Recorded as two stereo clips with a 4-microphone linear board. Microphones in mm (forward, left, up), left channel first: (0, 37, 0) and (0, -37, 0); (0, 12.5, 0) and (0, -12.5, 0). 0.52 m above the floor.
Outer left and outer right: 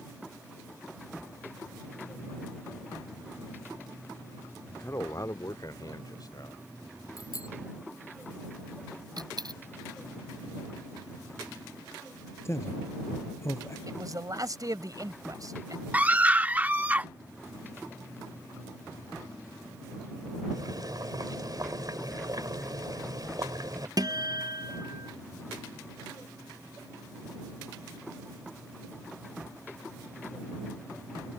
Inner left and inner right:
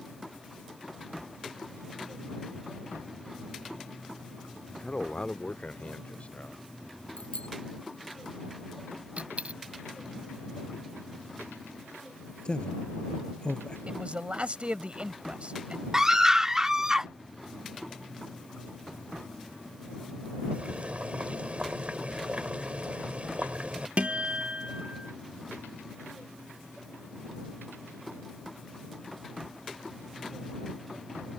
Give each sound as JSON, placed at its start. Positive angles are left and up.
{"t": 4.7, "sound": "a man speaking", "side_deg": 30}
{"t": 7.2, "sound": "a bicycle bell", "side_deg": 50}
{"t": 9.2, "sound": "a dropped coin", "side_deg": -65}
{"t": 12.4, "sound": "a man speaking", "side_deg": 40}
{"t": 13.9, "sound": "a man speaking", "side_deg": -55}
{"t": 15.9, "sound": "a scream", "side_deg": -20}
{"t": 20.5, "sound": "boiling", "side_deg": -65}
{"t": 24.0, "sound": "a guitar", "side_deg": -60}